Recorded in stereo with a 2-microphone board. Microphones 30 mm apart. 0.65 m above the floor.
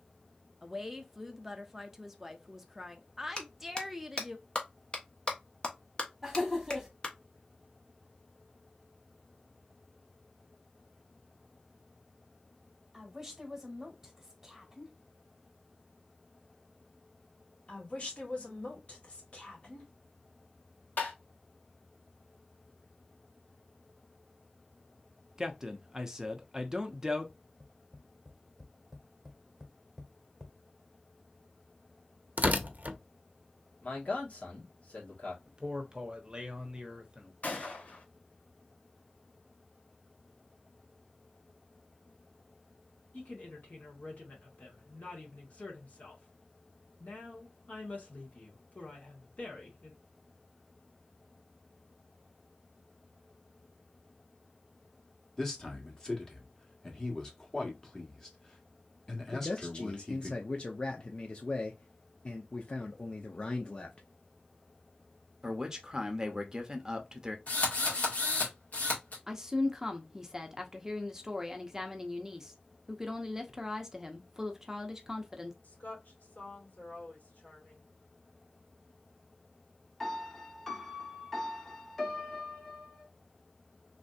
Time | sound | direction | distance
0.6 | a woman speaking | 10° right (ahead or behind) | 0.7 m
3.4 | a clap | 30° left (ahead or behind) | 1.0 m
6.2 | laughter | 15° right (ahead or behind) | 1.2 m
12.9 | a woman speaking | 15° right (ahead or behind) | 1.4 m
17.7 | a woman speaking | 40° left (ahead or behind) | 1.8 m
21.0 | tapping | 75° left (ahead or behind) | 2 m
25.4 | a man speaking | 20° right (ahead or behind) | 0.6 m
27.3 | tapping | 5° right (ahead or behind) | 1.2 m
32.4 | tearing paper | 65° right (ahead or behind) | 0.6 m
33.8 | a man speaking | 50° left (ahead or behind) | 1.9 m
35.5 | a man speaking | 30° right (ahead or behind) | 0.9 m
37.4 | a gunshot | 60° left (ahead or behind) | 2 m
43.1 | a woman speaking | 60° left (ahead or behind) | 1.7 m
55.4 | a man speaking | 15° left (ahead or behind) | 1.3 m
59.3 | a man speaking | 40° left (ahead or behind) | 0.6 m
65.4 | a man speaking | 20° right (ahead or behind) | 0.9 m
67.5 | a drill | 55° left (ahead or behind) | 1.8 m
69.3 | a woman speaking | 20° right (ahead or behind) | 0.7 m
75.6 | a woman speaking | 65° left (ahead or behind) | 2.5 m
80.0 | a piano | 5° left (ahead or behind) | 0.8 m